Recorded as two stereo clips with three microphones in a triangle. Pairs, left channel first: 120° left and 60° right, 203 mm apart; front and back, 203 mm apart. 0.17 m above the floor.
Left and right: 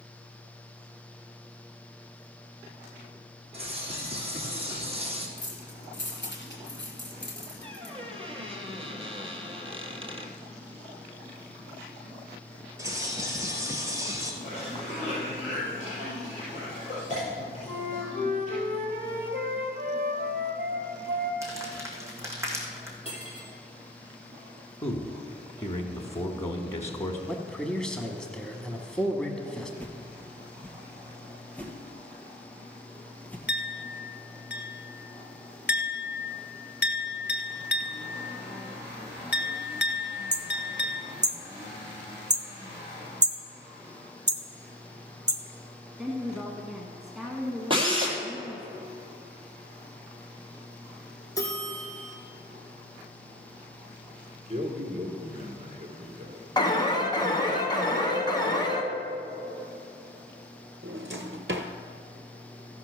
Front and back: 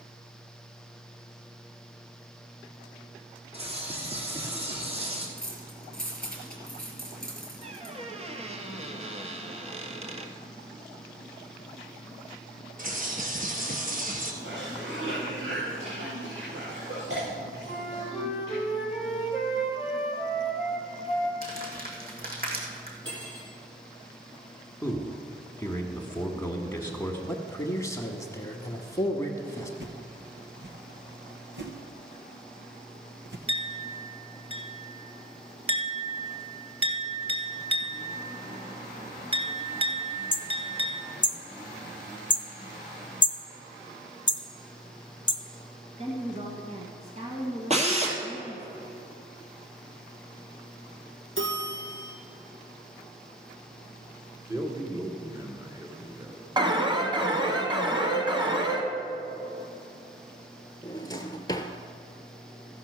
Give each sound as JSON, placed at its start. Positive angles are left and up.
{"t": 3.5, "sound": "a bird", "azimuth_deg": -120, "distance_m": 2.5}
{"t": 5.4, "sound": "keys jangling", "azimuth_deg": 140, "distance_m": 2.5}
{"t": 7.6, "sound": "a squeak", "azimuth_deg": -120, "distance_m": 1.3}
{"t": 12.8, "sound": "a bird", "azimuth_deg": -135, "distance_m": 1.4}
{"t": 14.4, "sound": "a cough", "azimuth_deg": 170, "distance_m": 4.5}
{"t": 17.6, "sound": "a flute", "azimuth_deg": -95, "distance_m": 2.0}
{"t": 21.4, "sound": "crumpling", "azimuth_deg": -135, "distance_m": 2.5}
{"t": 23.1, "sound": "cutlery clinking", "azimuth_deg": 180, "distance_m": 3.5}
{"t": 24.8, "sound": "a man speaking", "azimuth_deg": 65, "distance_m": 1.1}
{"t": 27.3, "sound": "a man speaking", "azimuth_deg": 40, "distance_m": 1.1}
{"t": 29.8, "sound": "a whoosh", "azimuth_deg": -160, "distance_m": 1.3}
{"t": 33.5, "sound": "a clink", "azimuth_deg": 125, "distance_m": 1.2}
{"t": 40.3, "sound": "hammering", "azimuth_deg": -25, "distance_m": 0.8}
{"t": 46.0, "sound": "a woman speaking", "azimuth_deg": -150, "distance_m": 1.5}
{"t": 47.7, "sound": "a drill", "azimuth_deg": -125, "distance_m": 2.5}
{"t": 51.4, "sound": "a bell", "azimuth_deg": -165, "distance_m": 2.5}
{"t": 54.5, "sound": "a man speaking", "azimuth_deg": -110, "distance_m": 2.0}
{"t": 56.6, "sound": "an alarm", "azimuth_deg": 155, "distance_m": 1.5}
{"t": 60.8, "sound": "a drawer", "azimuth_deg": -70, "distance_m": 1.0}